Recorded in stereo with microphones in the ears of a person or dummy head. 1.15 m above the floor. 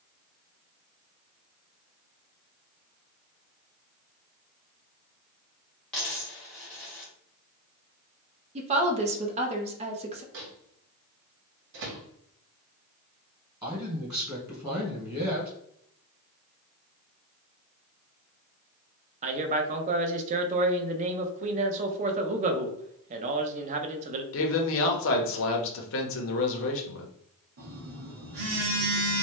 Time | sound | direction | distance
5.9 | a dropped coin | 5° left (ahead or behind) | 1.0 m
8.6 | a woman speaking | 35° right (ahead or behind) | 0.6 m
10.3 | a microwave | 60° right (ahead or behind) | 0.8 m
13.6 | a man speaking | 15° right (ahead or behind) | 1.3 m
19.2 | a man speaking | 35° right (ahead or behind) | 0.6 m
24.3 | a man speaking | 65° left (ahead or behind) | 0.8 m
27.6 | a phone buzzing | 60° right (ahead or behind) | 1.0 m